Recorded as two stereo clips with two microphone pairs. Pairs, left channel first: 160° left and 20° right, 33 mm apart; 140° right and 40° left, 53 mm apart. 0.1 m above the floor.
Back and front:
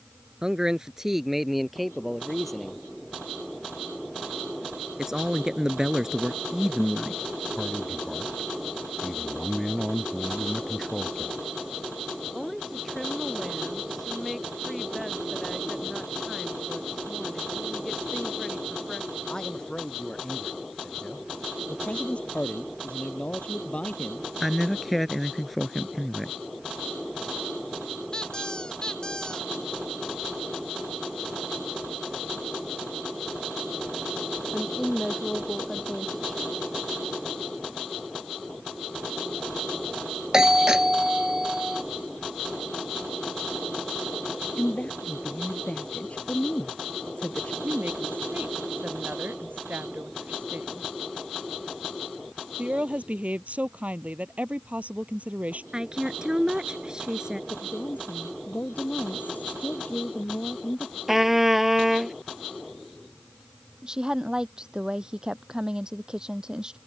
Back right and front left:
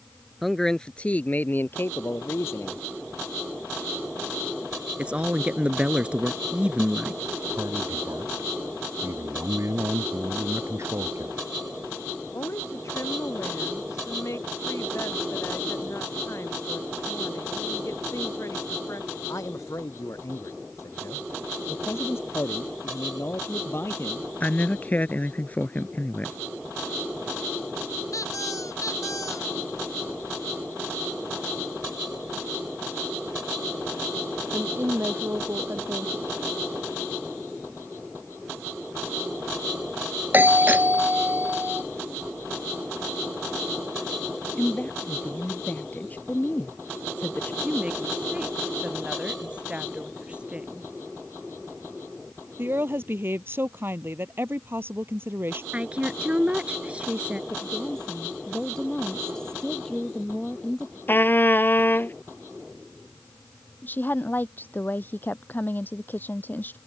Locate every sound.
0.4 s a man speaking: 45° right; by 2.8 s 120° right
5.0 s a man speaking: 30° left
7.5 s a man speaking: 70° left
12.3 s a woman speaking: 115° right
19.3 s a man speaking: 135° right
21.7 s a man speaking: 165° right
24.4 s a man speaking: 115° right
28.1 s a squeak: 135° right
34.5 s a woman speaking: 75° left
40.3 s a doorbell: 35° left
44.6 s a woman speaking: 175° left
47.6 s a woman speaking: 25° right
52.6 s a woman speaking: 10° left
55.7 s a woman speaking: 10° left
57.5 s a woman speaking: 145° left
61.1 s a trumpet: 105° right
63.8 s a woman speaking: 85° right